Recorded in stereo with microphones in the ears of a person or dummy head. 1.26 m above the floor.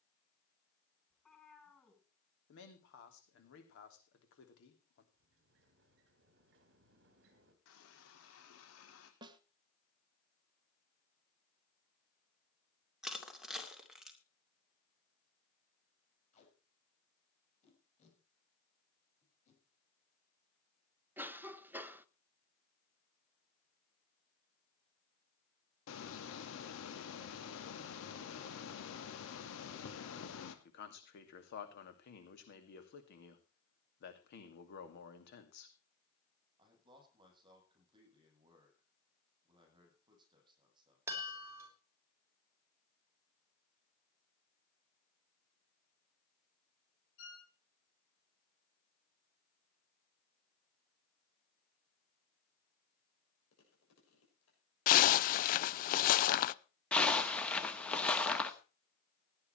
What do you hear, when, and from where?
1.1 s a cat meowing: 15° left (ahead or behind), 5 m
2.5 s a man speaking: 70° left (ahead or behind), 3 m
5.1 s a sliding door: 55° right (ahead or behind), 1.4 m
7.7 s a running tap: 80° left, 2.5 m
9.2 s a snare drum: 30° right (ahead or behind), 1.1 m
13.0 s crushing: 5° right (ahead or behind), 2.5 m
16.3 s tape being pulled: 35° left (ahead or behind), 6 m
21.2 s a cough: 15° right (ahead or behind), 0.8 m
25.9 s a hiss: 75° left (ahead or behind), 2 m
30.6 s a man speaking: 60° left (ahead or behind), 2.5 m
36.6 s a man speaking: 30° right (ahead or behind), 9 m
41.1 s a chime: 20° right (ahead or behind), 4.5 m
47.2 s a violin: 75° left (ahead or behind), 7.5 m
53.5 s chewing: 85° left, 6.5 m
54.9 s a zipper: 45° left (ahead or behind), 0.5 m
56.9 s a zipper: 10° left (ahead or behind), 1.1 m